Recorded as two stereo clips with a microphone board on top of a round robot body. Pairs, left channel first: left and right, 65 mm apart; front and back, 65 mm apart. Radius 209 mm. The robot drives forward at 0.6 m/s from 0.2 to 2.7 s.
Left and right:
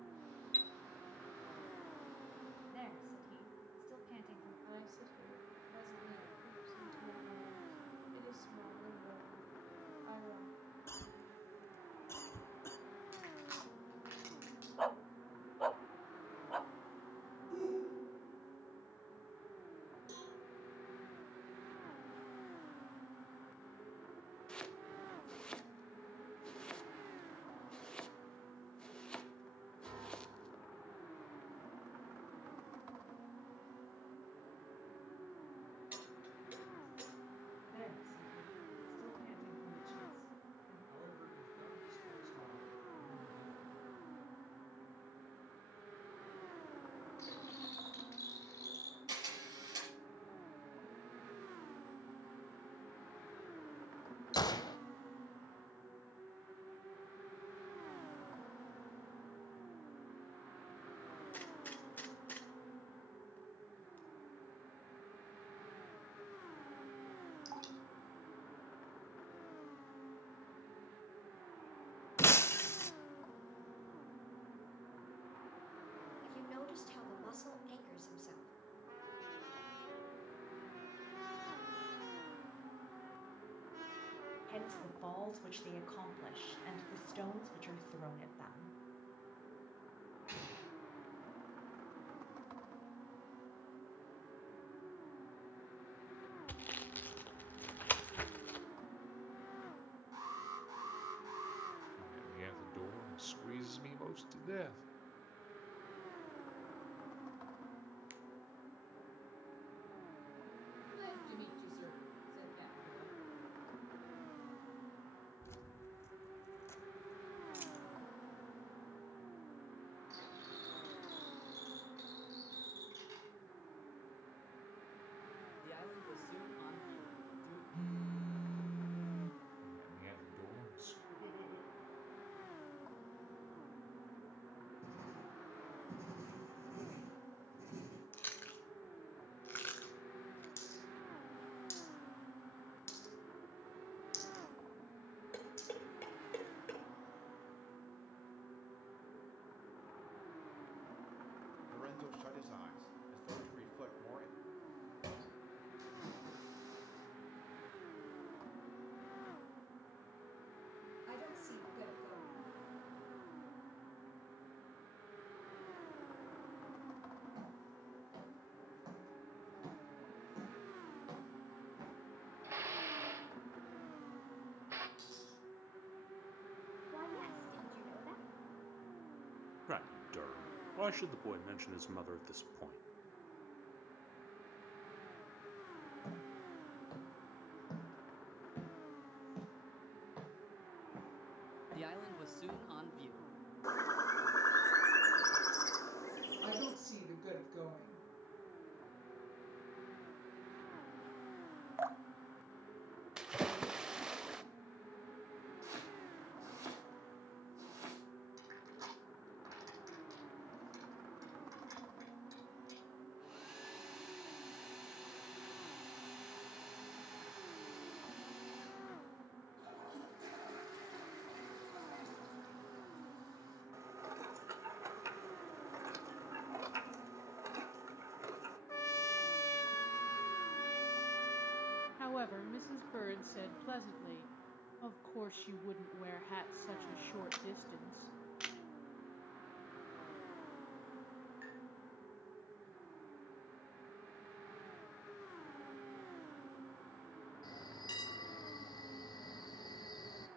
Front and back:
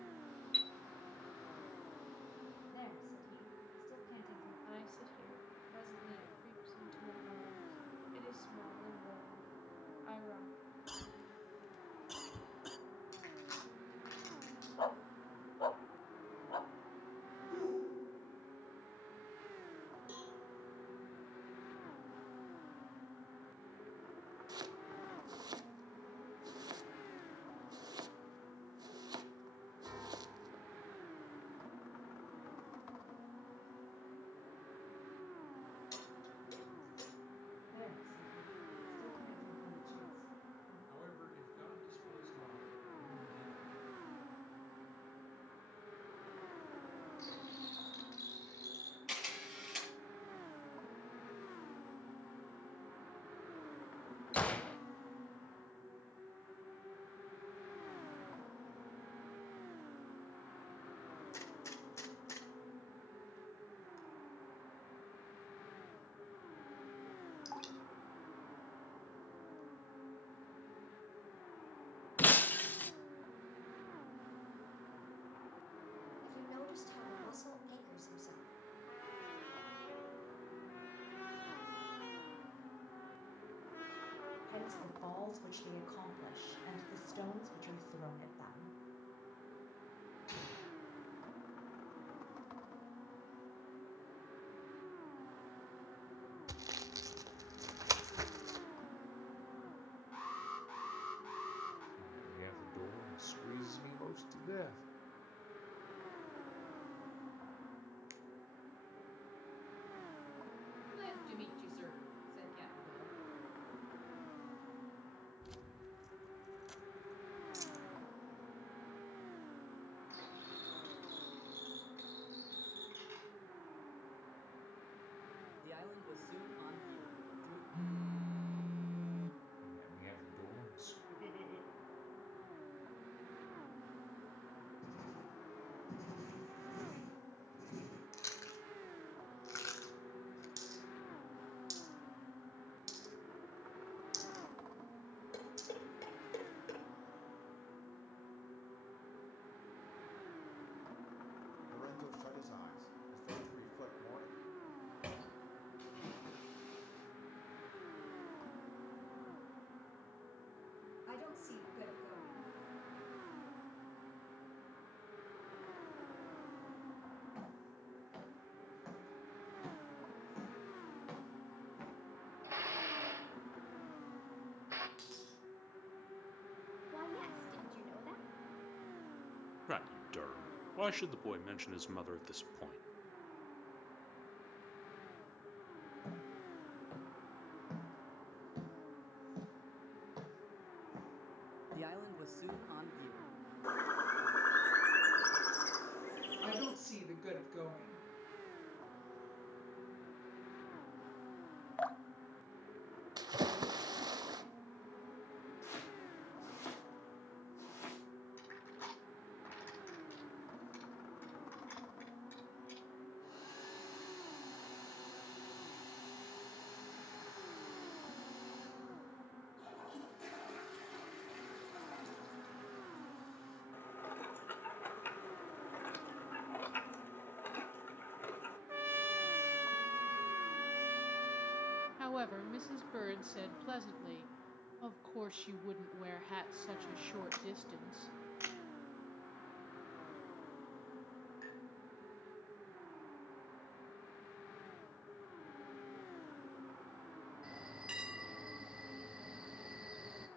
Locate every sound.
0.5 s a chime: 70° left, 0.6 m; by 0.7 s 100° left, 0.6 m
2.7 s a woman speaking: 15° right, 4.5 m
4.6 s a woman speaking: 80° right, 3 m
10.9 s a cough: 95° left, 1.1 m
13.1 s crushing: 35° right, 7 m
14.8 s a dog barking: straight ahead, 0.6 m
17.5 s a shout: 5° right, 5.5 m
20.1 s a cowbell: 115° right, 4 m
24.5 s chopping: 170° left, 0.5 m
29.9 s a piano: 120° right, 4.5 m
35.9 s keys jangling: 25° right, 6 m
37.7 s a woman speaking: straight ahead, 5.5 m
40.9 s a man speaking: 70° right, 7 m
47.2 s cutlery clinking: 40° left, 3.5 m
49.1 s a camera shutter: 90° right, 8 m
54.3 s a gunshot: 70° left, 0.6 m
61.3 s a gunshot: 30° left, 2 m
67.5 s dripping: 95° right, 2.5 m
72.2 s breaking glass: 50° left, 0.7 m
76.2 s a woman speaking: 15° left, 3 m
78.8 s a trumpet: 60° right, 8.5 m
84.5 s a woman speaking: 20° left, 3.5 m
90.3 s an explosion: 30° right, 8 m
96.5 s sawing: 150° left, 0.7 m
100.1 s an alarm: 70° right, 6.5 m
102.0 s a man speaking: straight ahead, 1.6 m
108.1 s a finger snap: 145° right, 1.0 m
110.9 s a woman speaking: 85° right, 6 m
115.4 s keys jangling: 100° left, 1.0 m
117.5 s a dropped coin: 150° right, 1.1 m
120.1 s cutlery clinking: 125° right, 3.5 m
125.6 s a man speaking: 140° left, 2.5 m
127.7 s a phone buzzing: 140° left, 1.1 m
129.6 s a man speaking: 40° right, 2.5 m
131.1 s laughter: 95° right, 7.5 m
134.8 s writing: 40° right, 6.5 m
138.1 s chewing: 35° left, 1.7 m
140.6 s a dropped coin: 145° left, 0.8 m
145.3 s dishes clattering: 30° left, 5 m
151.7 s a man speaking: 20° right, 2 m
153.3 s a door slam: 105° right, 7 m
155.8 s a splash: 65° right, 6.5 m
161.1 s a woman speaking: 50° right, 9.5 m
167.3 s footsteps: 100° right, 6.5 m; by 171.9 s 80° right, 7.5 m
172.4 s dishes clattering: 135° right, 1.3 m
175.0 s a dropped coin: 95° right, 4.5 m
176.9 s a woman speaking: 120° right, 1.7 m
179.7 s a man speaking: 95° right, 1.1 m
186.0 s footsteps: 55° left, 1.8 m; by 192.7 s 150° right, 3.5 m
191.7 s a man speaking: 165° right, 1.1 m
193.6 s a bird: 50° left, 1.0 m
196.4 s a woman speaking: 90° right, 7 m
201.8 s dripping: 60° right, 1.0 m
203.2 s a splash: 170° right, 0.7 m
205.6 s chopping: 45° right, 5 m
208.4 s crushing: 60° right, 9.5 m
213.2 s a hair dryer: 10° right, 4 m
219.6 s a toilet flushing: 80° right, 5 m
223.7 s dishes clattering: 55° right, 1.2 m
228.7 s a trumpet: 130° left, 0.9 m
232.0 s a woman speaking: 120° left, 1.2 m
237.3 s a camera shutter: 160° right, 1.3 m
241.4 s tapping: 30° right, 4 m
247.4 s a bell: 105° left, 0.8 m